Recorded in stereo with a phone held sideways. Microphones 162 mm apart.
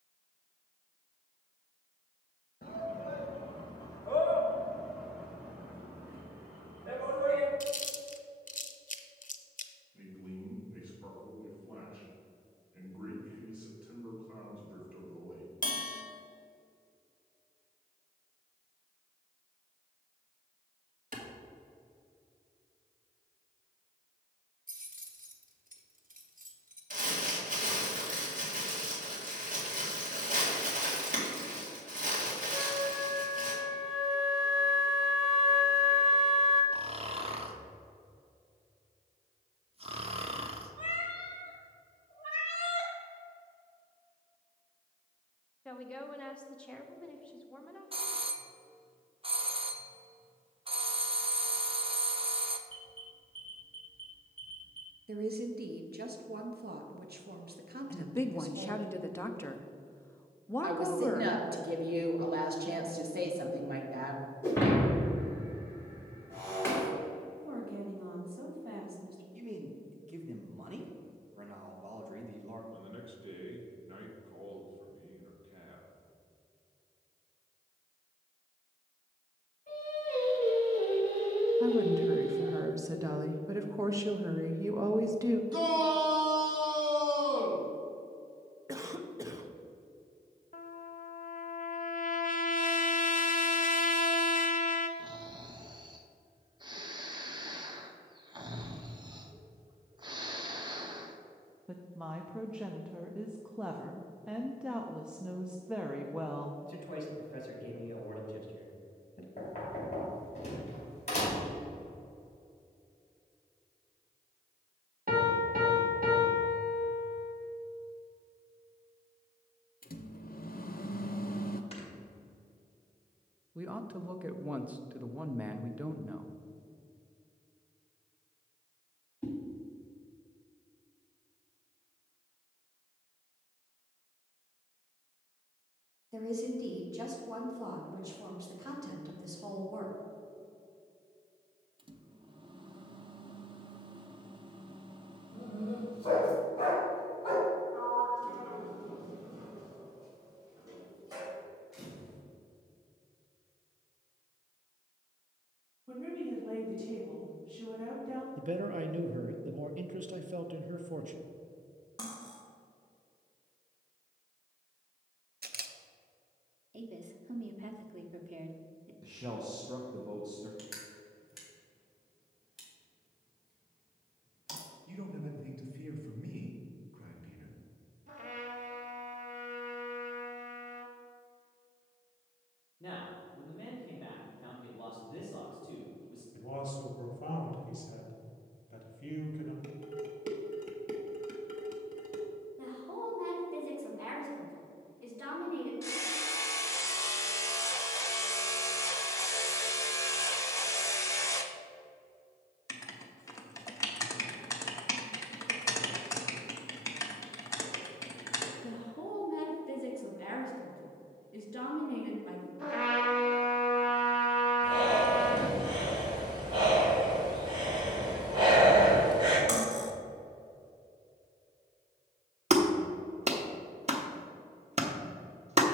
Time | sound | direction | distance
2.6 | a shout | 65° left (ahead or behind) | 1.7 m
7.6 | chewing | 55° left (ahead or behind) | 0.5 m
9.9 | a man speaking | 10° right (ahead or behind) | 3 m
15.6 | a bell | 60° left (ahead or behind) | 1.2 m
21.1 | a clap | 55° right (ahead or behind) | 1.7 m
24.7 | keys jangling | 60° right (ahead or behind) | 1.0 m
26.9 | crumpling | 55° right (ahead or behind) | 1.9 m
32.5 | a flute | centre (ahead or behind) | 1.5 m
36.7 | snoring | 35° right (ahead or behind) | 0.6 m
40.8 | a cat meowing | 35° left (ahead or behind) | 1.4 m
45.6 | a woman speaking | 5° left (ahead or behind) | 0.9 m
47.9 | a doorbell | 35° right (ahead or behind) | 0.5 m
52.7 | an alarm | 40° right (ahead or behind) | 2.5 m
55.1 | a woman speaking | 80° right | 0.7 m
57.9 | a woman speaking | 15° left (ahead or behind) | 0.6 m
60.6 | a woman speaking | 75° right (ahead or behind) | 1.2 m
64.4 | breaking glass | 15° left (ahead or behind) | 2 m
67.4 | a woman speaking | 70° right (ahead or behind) | 2 m
69.3 | a man speaking | 50° right (ahead or behind) | 1.4 m
72.7 | a man speaking | 35° right (ahead or behind) | 1.5 m
79.7 | singing | 50° left (ahead or behind) | 2.5 m
81.6 | a woman speaking | 20° right (ahead or behind) | 0.7 m
85.5 | a shout | 25° right (ahead or behind) | 1.9 m
88.7 | a cough | 20° right (ahead or behind) | 0.7 m
90.5 | a trumpet | 55° left (ahead or behind) | 0.5 m
95.0 | snoring | 30° right (ahead or behind) | 0.7 m
101.7 | a woman speaking | 5° right (ahead or behind) | 0.5 m
106.6 | a man speaking | 55° left (ahead or behind) | 2 m
109.4 | knocking | 45° left (ahead or behind) | 2.5 m
115.1 | a piano | 60° right (ahead or behind) | 1.4 m
119.8 | a microwave | 65° left (ahead or behind) | 0.6 m
121.7 | snoring | 40° left (ahead or behind) | 1.4 m
123.5 | a man speaking | 10° right (ahead or behind) | 0.6 m
129.2 | a whoosh | 10° left (ahead or behind) | 1.8 m
136.1 | a woman speaking | 20° right (ahead or behind) | 2 m
141.8 | a microwave | 30° right (ahead or behind) | 0.5 m
145.3 | a dog barking | 35° left (ahead or behind) | 3 m
147.7 | a sliding door | 25° right (ahead or behind) | 2 m
151.7 | a camera shutter | centre (ahead or behind) | 2.5 m
155.9 | a woman speaking | 30° right (ahead or behind) | 3 m
158.4 | a man speaking | 50° right (ahead or behind) | 0.6 m
162.0 | cutlery clinking | 25° left (ahead or behind) | 1.3 m
165.4 | a camera shutter | 75° right (ahead or behind) | 0.5 m
166.7 | a woman speaking | 50° right (ahead or behind) | 0.8 m
169.0 | a man speaking | 25° right (ahead or behind) | 0.8 m
170.6 | crushing | centre (ahead or behind) | 2 m
174.9 | a man speaking | 65° right (ahead or behind) | 1.2 m
178.1 | a trumpet | 50° right (ahead or behind) | 1.0 m
182.8 | a man speaking | 30° left (ahead or behind) | 1.4 m
186.3 | a man speaking | 55° left (ahead or behind) | 1.7 m
189.6 | dishes clattering | 55° right (ahead or behind) | 1.0 m
192.6 | a woman speaking | 15° right (ahead or behind) | 3 m
195.8 | hammering | 20° left (ahead or behind) | 0.6 m
202.7 | writing | 20° left (ahead or behind) | 0.8 m
208.6 | a woman speaking | 60° left (ahead or behind) | 2.5 m
212.6 | a trumpet | 5° right (ahead or behind) | 2.5 m
214.6 | breathing | 30° right (ahead or behind) | 1.8 m
219.5 | cutlery clinking | 50° right (ahead or behind) | 1.1 m
222.5 | a clap | 45° right (ahead or behind) | 0.8 m